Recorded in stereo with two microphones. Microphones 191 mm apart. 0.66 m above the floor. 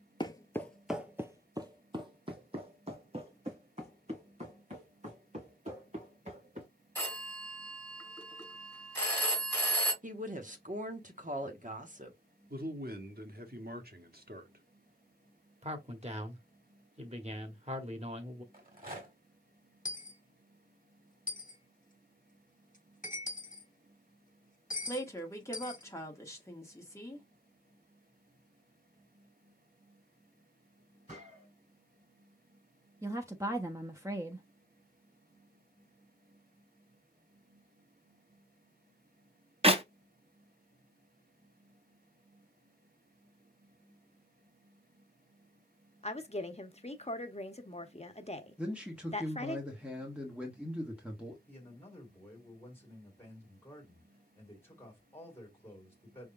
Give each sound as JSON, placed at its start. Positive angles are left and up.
{"t": 0.2, "sound": "footsteps", "side_deg": 25, "distance_m": 0.6}
{"t": 7.0, "sound": "a phone ringing", "side_deg": 10, "distance_m": 2.5}
{"t": 10.0, "sound": "a woman speaking", "side_deg": -40, "distance_m": 1.0}
{"t": 12.5, "sound": "a man speaking", "side_deg": -55, "distance_m": 1.1}
{"t": 15.6, "sound": "a man speaking", "side_deg": -35, "distance_m": 1.1}
{"t": 18.5, "sound": "a rattle", "side_deg": -45, "distance_m": 2.0}
{"t": 19.9, "sound": "a dropped coin", "side_deg": 45, "distance_m": 0.9}
{"t": 24.9, "sound": "a woman speaking", "side_deg": 15, "distance_m": 1.3}
{"t": 31.1, "sound": "a gunshot", "side_deg": -40, "distance_m": 4.5}
{"t": 33.0, "sound": "a woman speaking", "side_deg": -15, "distance_m": 0.6}
{"t": 39.6, "sound": "a clap", "side_deg": -30, "distance_m": 0.7}
{"t": 46.0, "sound": "a woman speaking", "side_deg": 35, "distance_m": 0.8}
{"t": 48.6, "sound": "a man speaking", "side_deg": -5, "distance_m": 1.1}
{"t": 51.5, "sound": "a man speaking", "side_deg": 10, "distance_m": 2.0}